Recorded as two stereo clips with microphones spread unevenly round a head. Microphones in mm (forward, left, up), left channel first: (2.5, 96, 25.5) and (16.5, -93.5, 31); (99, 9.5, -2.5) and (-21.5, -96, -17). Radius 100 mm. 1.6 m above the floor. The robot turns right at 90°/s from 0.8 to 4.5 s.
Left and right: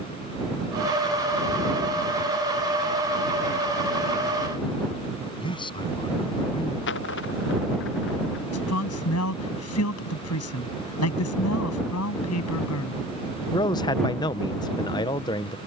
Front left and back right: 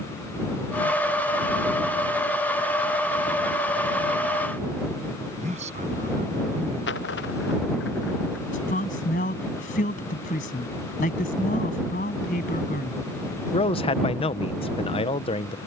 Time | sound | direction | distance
5.4 | a man speaking | 160° left | ?
6.9 | a dropped coin | 65° left | ?
8.5 | a man speaking | 95° left | ?
13.5 | a man speaking | 35° left | ?